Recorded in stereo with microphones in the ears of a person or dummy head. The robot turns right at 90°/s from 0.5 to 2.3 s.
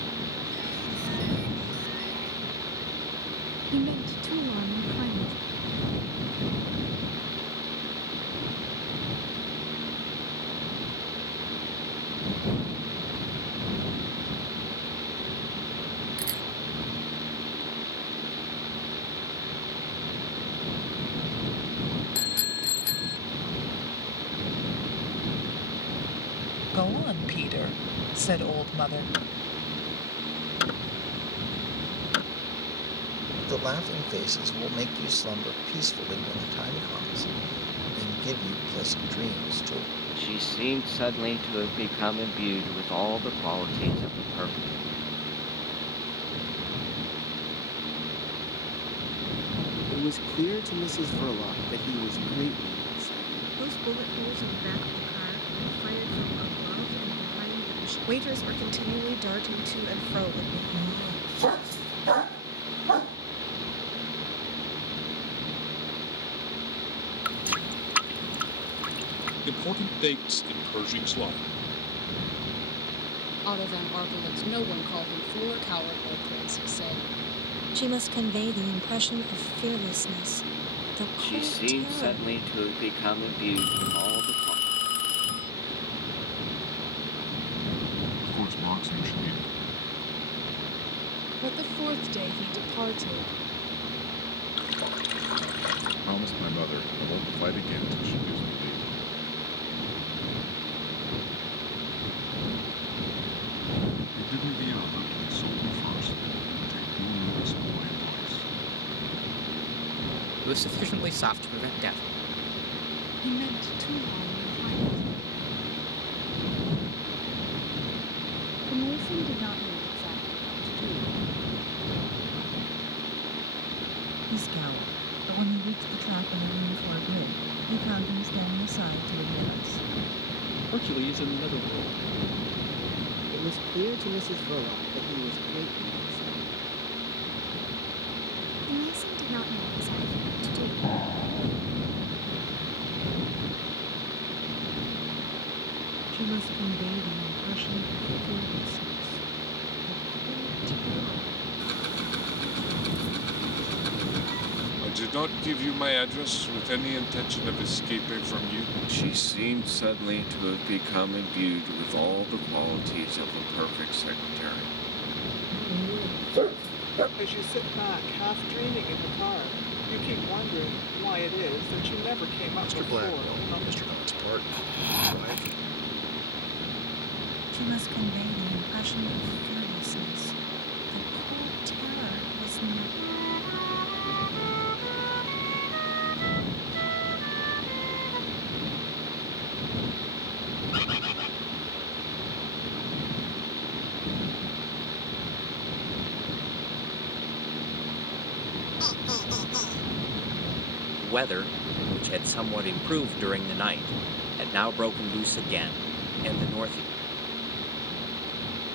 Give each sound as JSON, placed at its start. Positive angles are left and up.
{"t": 3.7, "sound": "a woman speaking", "side_deg": -80}
{"t": 16.2, "sound": "a bicycle bell", "side_deg": -40}
{"t": 22.1, "sound": "a bicycle bell", "side_deg": 70}
{"t": 26.7, "sound": "a woman speaking", "side_deg": 60}
{"t": 29.1, "sound": "hammering", "side_deg": 75}
{"t": 33.4, "sound": "a man speaking", "side_deg": -20}
{"t": 40.2, "sound": "a man speaking", "side_deg": 10}
{"t": 49.9, "sound": "a man speaking", "side_deg": 20}
{"t": 53.6, "sound": "a woman speaking", "side_deg": -75}
{"t": 58.1, "sound": "a woman speaking", "side_deg": -60}
{"t": 60.5, "sound": "a dog barking", "side_deg": -80}
{"t": 67.2, "sound": "a running tap", "side_deg": -10}
{"t": 69.5, "sound": "a man speaking", "side_deg": 30}
{"t": 73.5, "sound": "a woman speaking", "side_deg": 25}
{"t": 77.8, "sound": "a woman speaking", "side_deg": -25}
{"t": 81.2, "sound": "a man speaking", "side_deg": 55}
{"t": 83.5, "sound": "a phone ringing", "side_deg": 40}
{"t": 88.2, "sound": "a man speaking", "side_deg": 85}
{"t": 91.4, "sound": "a woman speaking", "side_deg": -35}
{"t": 94.6, "sound": "a running tap", "side_deg": 65}
{"t": 96.1, "sound": "a man speaking", "side_deg": 55}
{"t": 104.1, "sound": "a man speaking", "side_deg": 65}
{"t": 110.5, "sound": "a man speaking", "side_deg": -70}
{"t": 113.2, "sound": "a woman speaking", "side_deg": 45}
{"t": 118.7, "sound": "a woman speaking", "side_deg": 5}
{"t": 124.3, "sound": "a woman speaking", "side_deg": -85}
{"t": 130.7, "sound": "a man speaking", "side_deg": 35}
{"t": 133.3, "sound": "a man speaking", "side_deg": -40}
{"t": 138.7, "sound": "a woman speaking", "side_deg": -75}
{"t": 140.8, "sound": "an explosion", "side_deg": 30}
{"t": 146.1, "sound": "a woman speaking", "side_deg": -30}
{"t": 151.6, "sound": "ticking", "side_deg": -65}
{"t": 154.8, "sound": "a man speaking", "side_deg": 0}
{"t": 158.9, "sound": "a man speaking", "side_deg": -70}
{"t": 165.5, "sound": "a dog barking", "side_deg": -35}
{"t": 167.2, "sound": "a woman speaking", "side_deg": 45}
{"t": 172.6, "sound": "a man speaking", "side_deg": -75}
{"t": 174.5, "sound": "a zipper", "side_deg": -15}
{"t": 177.5, "sound": "a woman speaking", "side_deg": -70}
{"t": 183.0, "sound": "a flute", "side_deg": -70}
{"t": 190.7, "sound": "a bird", "side_deg": 20}
{"t": 198.8, "sound": "laughter", "side_deg": 30}
{"t": 201.0, "sound": "a man speaking", "side_deg": -5}